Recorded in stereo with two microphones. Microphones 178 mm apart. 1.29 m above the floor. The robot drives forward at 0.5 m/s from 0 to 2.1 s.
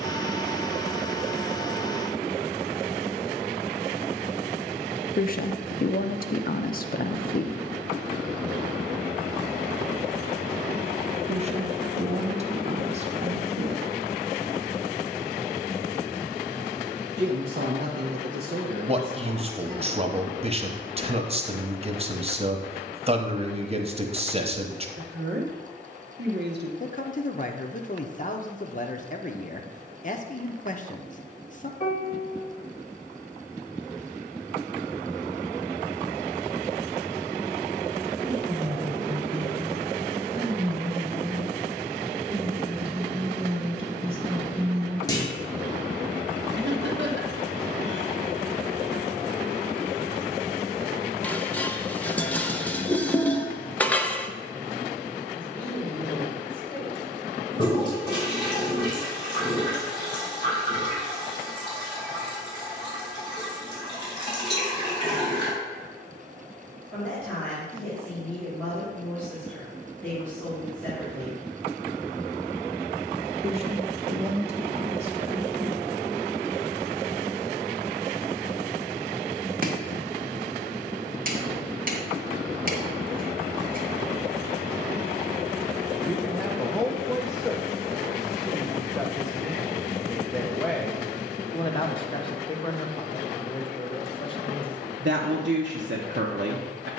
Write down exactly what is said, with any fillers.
Grusha, you wanted to be honest, but I'm free. Grusha, you wanted to be honest, but I'm free. Jim saw nothing but the disorder. What useful trouble Bishop Tillotson gives himself, thundering against excessive trickery? He raised it. Well, coming to the writer literally thousands of letters every year, asking him questions. Some From that time, he had seen neither mother nor sister. They were sold separately. Grusha, you wanted to be honest, but I'm free. You can have the whole place searched, just as soon as you've got this man where he can't get away. What about her? Scratch that paper in her pocket, envelope, photo, special needs? That won't do, she said curtly.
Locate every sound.
5.2 s a woman speaking: 50° left (ahead or behind), 0.5 m
11.3 s a woman speaking: 35° right (ahead or behind), 0.9 m
17.2 s a man speaking: 60° right (ahead or behind), 0.8 m
18.9 s a man speaking: 30° right (ahead or behind), 0.9 m
25.0 s a woman speaking: 65° right (ahead or behind), 1.2 m
26.8 s a man speaking: 45° left (ahead or behind), 0.7 m
31.8 s a piano: 35° left (ahead or behind), 0.7 m
38.2 s a woman speaking: 30° right (ahead or behind), 2.5 m
45.1 s a clunk: 20° left (ahead or behind), 1.4 m
46.5 s laughter: 75° right (ahead or behind), 1.3 m
51.2 s dishes clattering: 10° left (ahead or behind), 0.5 m
55.3 s a woman speaking: 10° left (ahead or behind), 3 m
57.5 s a toilet flushing: 25° left (ahead or behind), 3 m
64.5 s a cowbell: centre (ahead or behind), 2.5 m
66.9 s a woman speaking: 10° left (ahead or behind), 3 m
73.4 s a woman speaking: 35° right (ahead or behind), 1.2 m
79.6 s chopping: 50° right (ahead or behind), 1.2 m
86.0 s a man speaking: centre (ahead or behind), 0.7 m
91.5 s a man speaking: 25° left (ahead or behind), 1.1 m
95.0 s a woman speaking: 75° right (ahead or behind), 0.7 m